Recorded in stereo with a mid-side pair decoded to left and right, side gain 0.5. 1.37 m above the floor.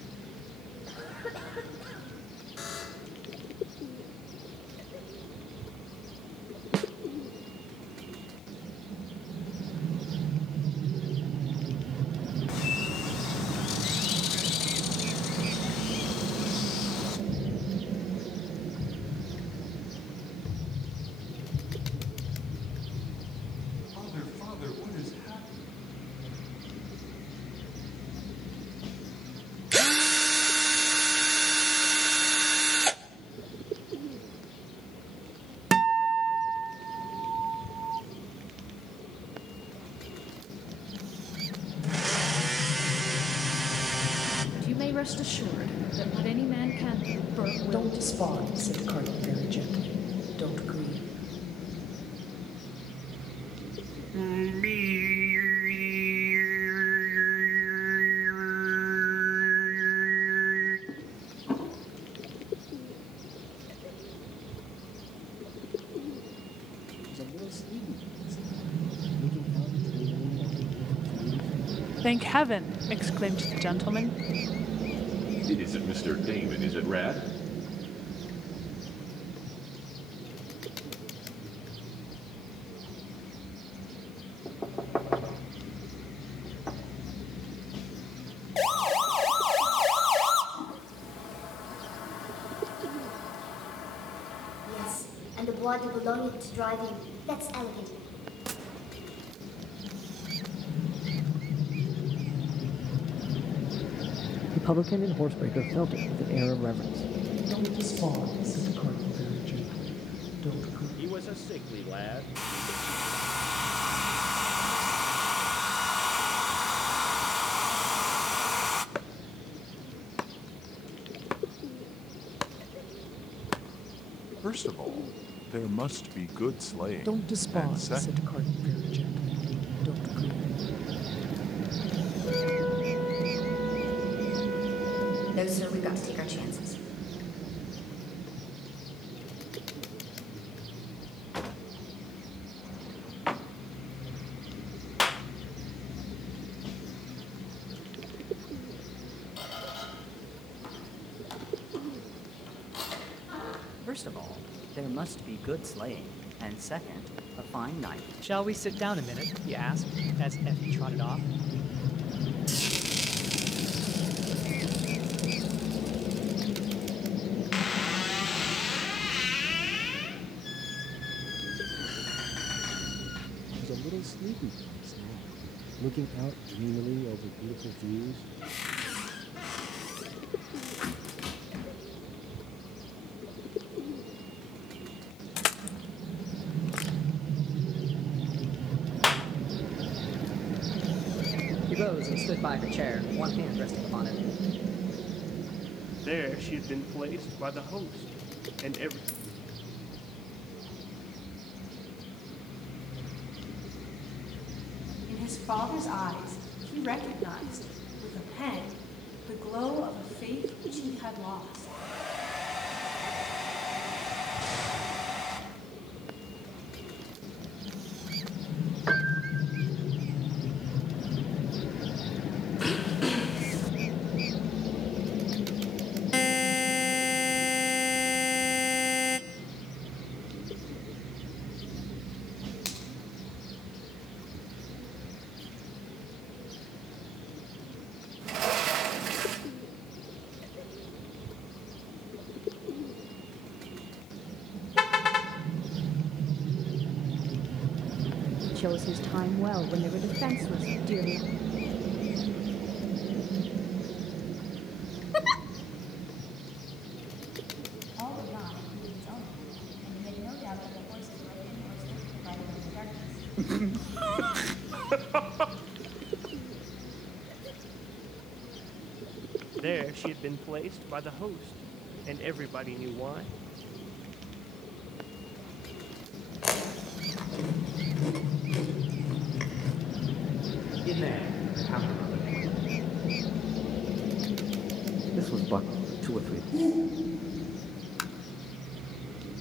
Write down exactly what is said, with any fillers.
Rest assured that what any man can do, Bert will... Don't despond, said the Cardinal very gently. Don't grieve. Thank heaven, exclaimed the gentleman. Is it Mister Damon? Is it Rad? Yes, and the bois de Boulogne to drive in. That's elegant. The publican and horsebreaker felt it with an air of reverence. Don't despond, said the Cardinal very gently. Don't grieve. He was a sickly lad. First of all, there must be good sleighing. Don't despond, said the Cardinal very gently. Don't grieve. No, sir, we've got to take our chances. First of all, there must be good sleighing, and second, a fine knife. Shall we sit down a minute, he asked, as Effie trotted off. Sleepy, looking out dreamily over beautiful views. He rose and stood by her chair, one hand resting upon it. There she had been placed by the host, and everything. His father's eyes, he recognized, with a pang, the glow of a faith which he had lost. Chose his time well when they were defenseless, dearly. All were gone, including his own, and he made no doubt that the horses were in or slept by the darkness. There she had been placed by the host, and everybody knew why. This was but two or three.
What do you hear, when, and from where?
0.9 s a cough: 30° left, 6.5 m
2.6 s a buzzer: 50° left, 3 m
6.7 s a snare drum: 55° right, 0.6 m
12.5 s a bird: 65° left, 1.4 m
17.3 s an explosion: 40° left, 0.9 m
23.9 s a man speaking: 50° left, 8.5 m
29.7 s a drill: 15° right, 0.7 m
35.7 s a guitar: 40° right, 0.8 m
41.8 s a blender: 15° right, 2 m
44.5 s a woman speaking: 65° left, 3 m
47.7 s a woman speaking: 35° left, 7.5 m
54.1 s singing: 55° right, 1.8 m
60.9 s dishes clattering: 25° left, 8 m
67.1 s a man speaking: 30° left, 2.5 m
72.0 s a woman speaking: 5° left, 0.5 m
75.5 s a man speaking: 20° right, 3 m
84.5 s knocking: 10° left, 4 m
88.6 s a siren: 45° left, 2.5 m
90.5 s a toilet flushing: 70° left, 1.2 m
94.7 s a woman speaking: 70° left, 7 m
98.5 s a gunshot: 30° right, 2.5 m
104.5 s a man speaking: 15° left, 0.7 m
107.5 s a woman speaking: 40° left, 6.5 m
111.0 s a man speaking: 55° left, 1.1 m
112.3 s a hair dryer: 20° left, 1.3 m
119.0 s chopping: 25° left, 1.0 m
124.4 s a man speaking: 25° left, 0.8 m
127.0 s a woman speaking: 15° right, 0.6 m
132.2 s a flute: 65° left, 9.5 m
135.3 s a woman speaking: 65° left, 6.5 m
141.3 s a drawer: 5° left, 1.3 m
145.0 s a clap: 20° left, 1.0 m
149.4 s a squeak: 45° left, 6.5 m
153.9 s a man speaking: 15° right, 2.5 m
158.2 s a man speaking: 15° right, 0.8 m
162.5 s frying: straight ahead, 3 m
167.5 s a squeak: 30° left, 1.0 m
173.6 s a man speaking: 65° right, 0.5 m
178.4 s a cupboard door: 50° left, 2.5 m
185.4 s crushing: 70° left, 1.1 m
189.0 s a clap: 15° left, 1.5 m
191.7 s a man speaking: 45° right, 1.5 m
196.1 s a man speaking: 5° right, 3 m
199.1 s a dropped coin: straight ahead, 5.5 m
205.1 s a woman speaking: 50° left, 10 m
211.5 s a hair dryer: 30° left, 8 m
214.4 s an explosion: 25° left, 6.5 m
218.9 s a piano: 20° right, 1.7 m
222.6 s throat clearing: 15° left, 0.7 m
226.1 s a buzzer: 30° left, 1.9 m
232.7 s a finger snap: 25° left, 6 m
238.2 s a sliding door: 60° right, 2 m
244.8 s a car horn: 40° left, 3 m
248.4 s a woman speaking: 60° right, 1.3 m
255.1 s a giggle: 25° left, 0.6 m
258.0 s a woman speaking: 20° left, 9.5 m
263.4 s laughter: 30° right, 0.9 m
269.6 s a man speaking: 55° right, 0.8 m
276.4 s chewing: 45° left, 5.5 m
280.9 s a man speaking: 60° left, 6 m
285.2 s a man speaking: 15° right, 1.7 m
286.5 s a shout: 10° left, 2 m
288.0 s tapping: 25° left, 1.5 m